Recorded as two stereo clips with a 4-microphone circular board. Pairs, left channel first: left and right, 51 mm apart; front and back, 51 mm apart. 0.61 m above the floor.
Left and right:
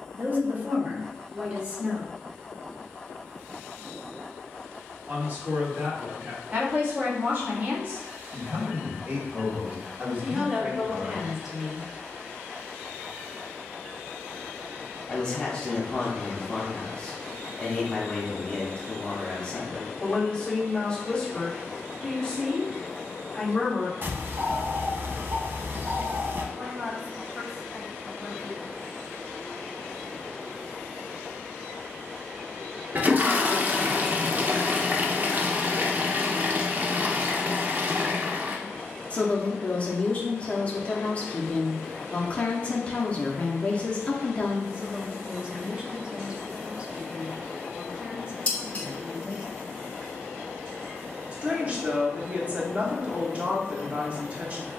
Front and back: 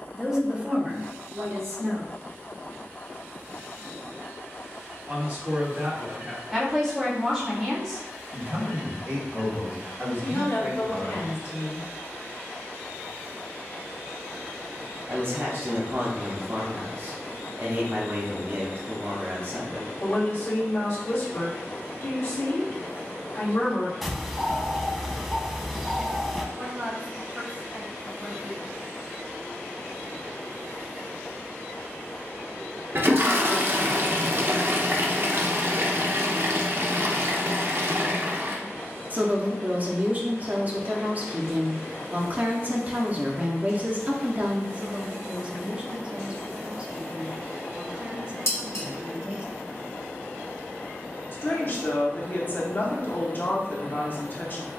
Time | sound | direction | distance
0.1 | a woman speaking | 95° right | 0.8 m
5.1 | a man speaking | 135° right | 1.6 m
6.5 | a woman speaking | 120° right | 1.4 m
8.3 | a man speaking | 145° right | 1.4 m
10.2 | a woman speaking | 5° right | 1.9 m
15.1 | a man speaking | 155° left | 1.3 m
20.0 | a woman speaking | 20° left | 1.8 m
24.0 | a bird | 95° right | 0.6 m
26.6 | a woman speaking | 165° right | 0.8 m
33.0 | a toilet flushing | 140° right | 0.5 m
39.1 | a woman speaking | 140° left | 0.8 m
44.7 | a woman speaking | 140° right | 0.8 m
48.5 | dishes clattering | 25° left | 1.2 m
51.3 | a woman speaking | 35° right | 1.0 m